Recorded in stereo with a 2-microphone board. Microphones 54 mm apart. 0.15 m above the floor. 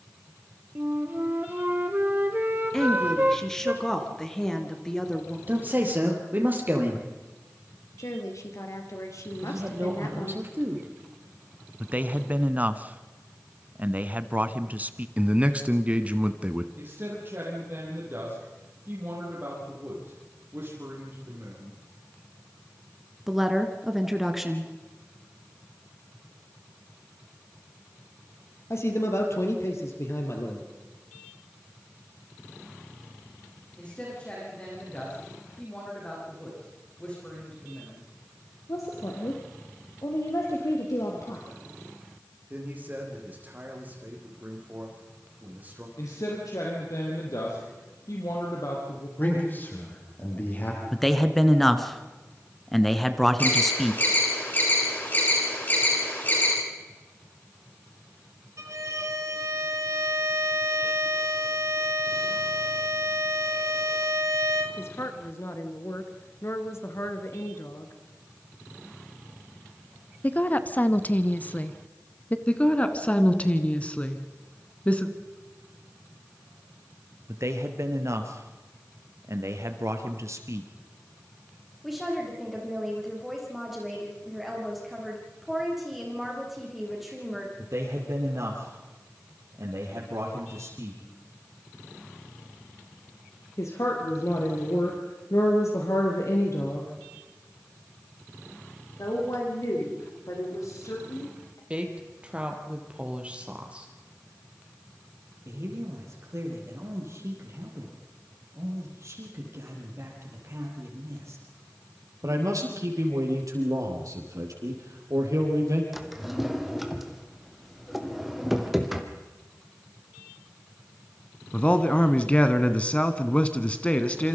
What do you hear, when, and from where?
0.8 s a flute: 35° right (ahead or behind), 1.9 m
2.7 s a woman speaking: 10° left (ahead or behind), 2.5 m
5.5 s a man speaking: 35° right (ahead or behind), 5 m
8.0 s a woman speaking: 70° left (ahead or behind), 4 m
9.4 s a woman speaking: 45° right (ahead or behind), 4.5 m
11.8 s a man speaking: 30° right (ahead or behind), 1.1 m
15.2 s a man speaking: 25° right (ahead or behind), 1.1 m
16.8 s a man speaking: 45° right (ahead or behind), 6.5 m
23.3 s a woman speaking: 5° right (ahead or behind), 2.0 m
28.7 s a man speaking: 55° left (ahead or behind), 4.5 m
33.8 s a man speaking: 20° left (ahead or behind), 10 m
38.7 s a woman speaking: 75° left (ahead or behind), 4 m
42.5 s a man speaking: 35° right (ahead or behind), 7 m
46.0 s a man speaking: 75° left (ahead or behind), 5 m
49.2 s a man speaking: 35° left (ahead or behind), 8 m
50.9 s a man speaking: 5° left (ahead or behind), 1.6 m
53.4 s an alarm: 35° left (ahead or behind), 7 m
58.6 s a violin: 70° right (ahead or behind), 3 m
64.8 s a woman speaking: 50° left (ahead or behind), 2.5 m
70.2 s a woman speaking: 30° left (ahead or behind), 1.1 m
72.5 s a woman speaking: 25° left (ahead or behind), 2 m
77.3 s a man speaking: 60° right (ahead or behind), 2.5 m
81.8 s a woman speaking: 5° right (ahead or behind), 8.5 m
87.6 s a man speaking: 70° right (ahead or behind), 5 m
93.6 s a woman speaking: 65° left (ahead or behind), 4 m
99.0 s a woman speaking: 80° left, 10 m
101.7 s a woman speaking: 20° right (ahead or behind), 4 m
105.5 s a man speaking: 60° right (ahead or behind), 5 m
112.2 s a man speaking: 75° right (ahead or behind), 6 m
115.9 s a drawer: 5° right (ahead or behind), 1.9 m
121.5 s a man speaking: 25° left (ahead or behind), 1.3 m